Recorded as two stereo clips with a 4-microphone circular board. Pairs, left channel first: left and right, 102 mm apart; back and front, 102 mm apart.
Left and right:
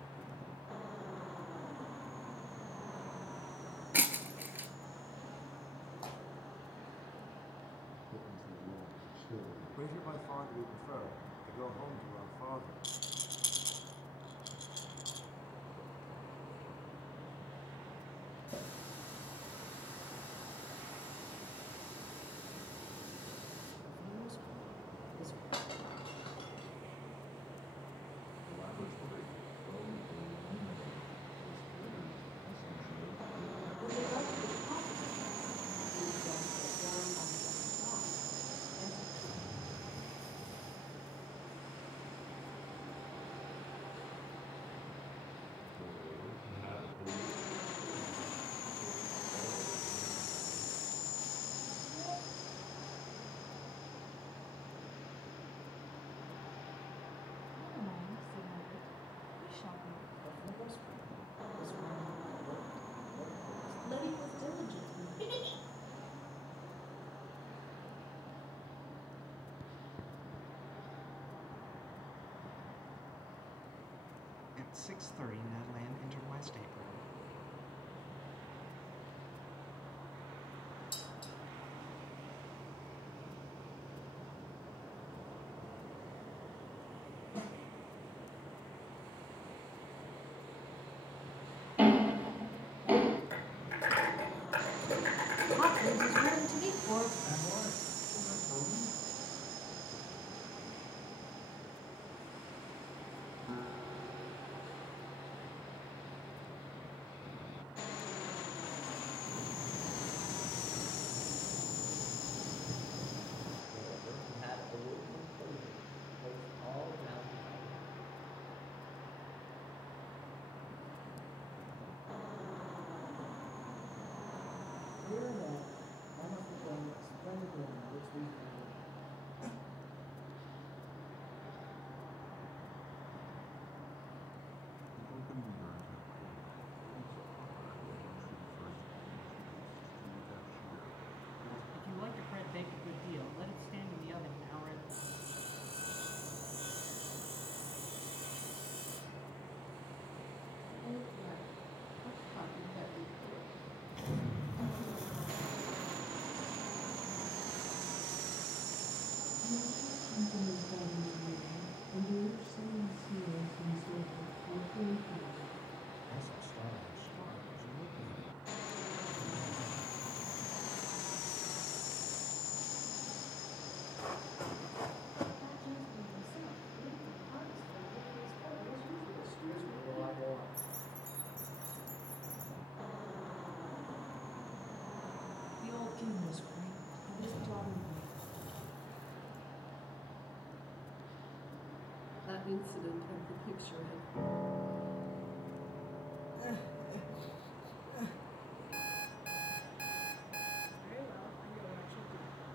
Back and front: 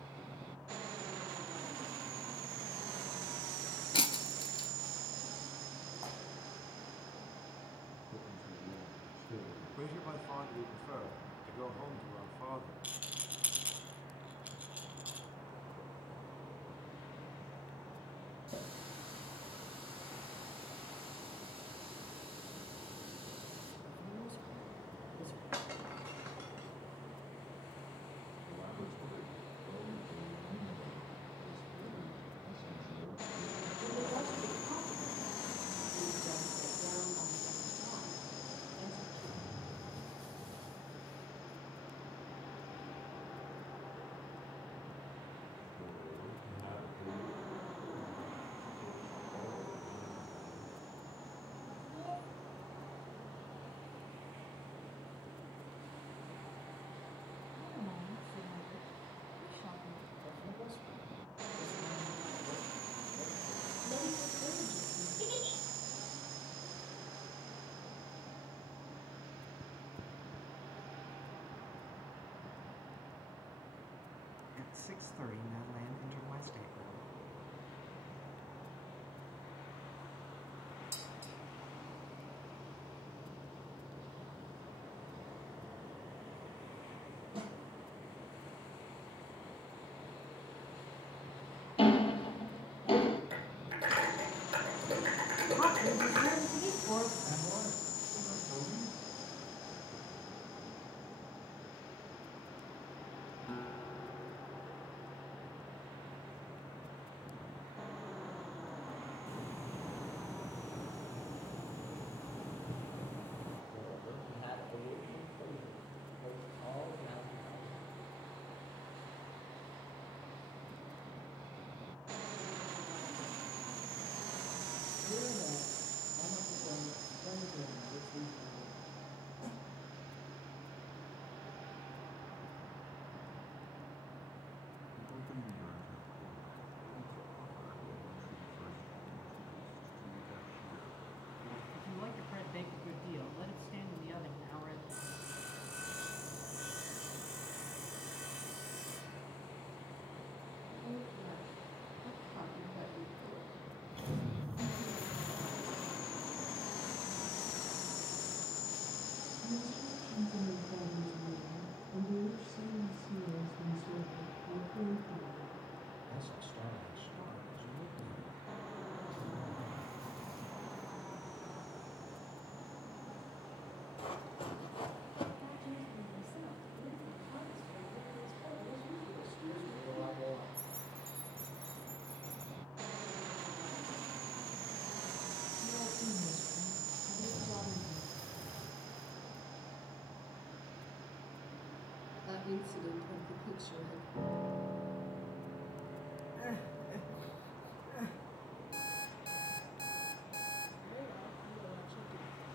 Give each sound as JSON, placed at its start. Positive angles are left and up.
{"t": 3.9, "sound": "breaking glass", "azimuth_deg": -160, "distance_m": 0.7}
{"t": 6.0, "sound": "tearing paper", "azimuth_deg": 60, "distance_m": 5.0}
{"t": 8.1, "sound": "a man speaking", "azimuth_deg": -30, "distance_m": 1.8}
{"t": 9.8, "sound": "a man speaking", "azimuth_deg": 90, "distance_m": 1.1}
{"t": 12.8, "sound": "a rattle", "azimuth_deg": 70, "distance_m": 0.7}
{"t": 18.5, "sound": "a running tap", "azimuth_deg": 20, "distance_m": 5.5}
{"t": 23.8, "sound": "a man speaking", "azimuth_deg": -115, "distance_m": 2.0}
{"t": 25.5, "sound": "breaking glass", "azimuth_deg": 65, "distance_m": 3.5}
{"t": 28.4, "sound": "a man speaking", "azimuth_deg": 30, "distance_m": 8.0}
{"t": 33.8, "sound": "a woman speaking", "azimuth_deg": 15, "distance_m": 6.5}
{"t": 39.1, "sound": "an explosion", "azimuth_deg": 40, "distance_m": 8.0}
{"t": 45.8, "sound": "a man speaking", "azimuth_deg": 160, "distance_m": 4.5}
{"t": 51.9, "sound": "a child speaking", "azimuth_deg": -45, "distance_m": 0.9}
{"t": 57.6, "sound": "a woman speaking", "azimuth_deg": 25, "distance_m": 1.0}
{"t": 60.2, "sound": "a man speaking", "azimuth_deg": 45, "distance_m": 7.0}
{"t": 63.8, "sound": "a woman speaking", "azimuth_deg": 20, "distance_m": 6.0}
{"t": 65.2, "sound": "a giggle", "azimuth_deg": 20, "distance_m": 5.5}
{"t": 69.6, "sound": "footsteps", "azimuth_deg": -30, "distance_m": 0.6}
{"t": 74.6, "sound": "a man speaking", "azimuth_deg": -20, "distance_m": 1.0}
{"t": 80.9, "sound": "dishes clattering", "azimuth_deg": 60, "distance_m": 4.0}
{"t": 87.3, "sound": "a snare drum", "azimuth_deg": 20, "distance_m": 5.0}
{"t": 91.8, "sound": "ticking", "azimuth_deg": -165, "distance_m": 1.1}
{"t": 93.3, "sound": "typing on a keyboard", "azimuth_deg": 25, "distance_m": 6.0}
{"t": 95.6, "sound": "a woman speaking", "azimuth_deg": 170, "distance_m": 1.1}
{"t": 97.2, "sound": "a man speaking", "azimuth_deg": 45, "distance_m": 6.5}
{"t": 103.5, "sound": "a guitar", "azimuth_deg": -110, "distance_m": 1.1}
{"t": 109.3, "sound": "a hiss", "azimuth_deg": -115, "distance_m": 1.3}
{"t": 113.7, "sound": "a man speaking", "azimuth_deg": -165, "distance_m": 3.5}
{"t": 124.9, "sound": "a man speaking", "azimuth_deg": 35, "distance_m": 8.0}
{"t": 129.4, "sound": "a snare drum", "azimuth_deg": 25, "distance_m": 8.0}
{"t": 135.0, "sound": "a man speaking", "azimuth_deg": 45, "distance_m": 2.0}
{"t": 141.7, "sound": "a man speaking", "azimuth_deg": -135, "distance_m": 1.2}
{"t": 144.9, "sound": "sawing", "azimuth_deg": -85, "distance_m": 1.8}
{"t": 150.7, "sound": "a woman speaking", "azimuth_deg": 45, "distance_m": 8.0}
{"t": 153.9, "sound": "an explosion", "azimuth_deg": -5, "distance_m": 4.0}
{"t": 159.4, "sound": "a woman speaking", "azimuth_deg": 35, "distance_m": 7.0}
{"t": 166.1, "sound": "a man speaking", "azimuth_deg": 30, "distance_m": 4.0}
{"t": 169.1, "sound": "an explosion", "azimuth_deg": 35, "distance_m": 3.5}
{"t": 174.0, "sound": "running footsteps", "azimuth_deg": 160, "distance_m": 4.0}
{"t": 175.4, "sound": "a woman speaking", "azimuth_deg": 40, "distance_m": 7.5}
{"t": 179.1, "sound": "a man speaking", "azimuth_deg": 45, "distance_m": 5.5}
{"t": 180.5, "sound": "keys jangling", "azimuth_deg": 15, "distance_m": 7.0}
{"t": 185.6, "sound": "a woman speaking", "azimuth_deg": 175, "distance_m": 2.0}
{"t": 187.2, "sound": "an explosion", "azimuth_deg": 70, "distance_m": 4.0}
{"t": 192.3, "sound": "a woman speaking", "azimuth_deg": 25, "distance_m": 1.7}
{"t": 194.1, "sound": "a piano", "azimuth_deg": 10, "distance_m": 8.0}
{"t": 196.4, "sound": "crying", "azimuth_deg": 105, "distance_m": 1.5}
{"t": 198.7, "sound": "an alarm clock", "azimuth_deg": -15, "distance_m": 1.9}
{"t": 200.8, "sound": "a woman speaking", "azimuth_deg": 155, "distance_m": 3.0}